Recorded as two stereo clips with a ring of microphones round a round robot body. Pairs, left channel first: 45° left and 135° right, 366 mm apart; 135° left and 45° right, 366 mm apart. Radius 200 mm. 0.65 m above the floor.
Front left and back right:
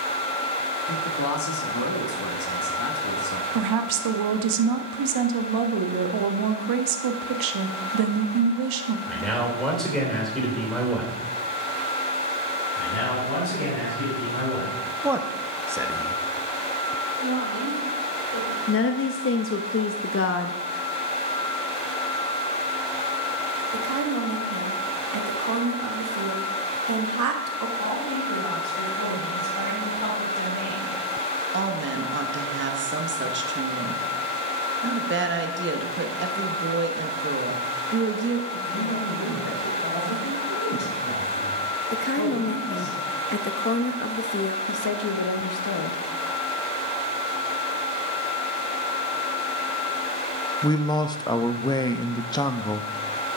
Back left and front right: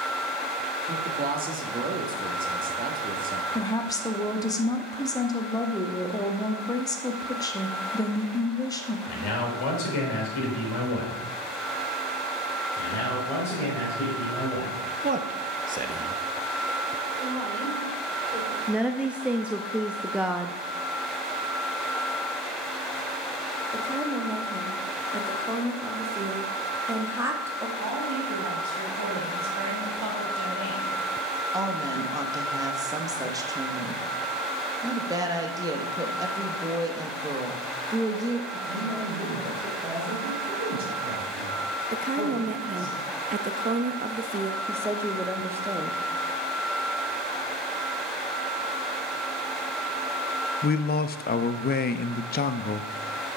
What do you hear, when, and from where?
0.9 s a man speaking: 20° left, 1.6 m
3.5 s a woman speaking: 145° right, 1.0 m
9.1 s a man speaking: 135° left, 3 m
12.8 s a man speaking: 55° left, 3 m
15.0 s a man speaking: 65° right, 0.8 m
17.2 s a woman speaking: 50° left, 3 m
18.7 s a woman speaking: 40° left, 0.6 m
23.7 s a woman speaking: 125° right, 1.5 m
27.8 s a woman speaking: 5° left, 3.5 m
31.5 s a woman speaking: 115° right, 1.2 m
38.5 s a man speaking: 20° left, 4 m
41.9 s a woman speaking: 5° left, 0.7 m
44.7 s a woman speaking: 35° left, 0.9 m
50.6 s a man speaking: 110° left, 0.5 m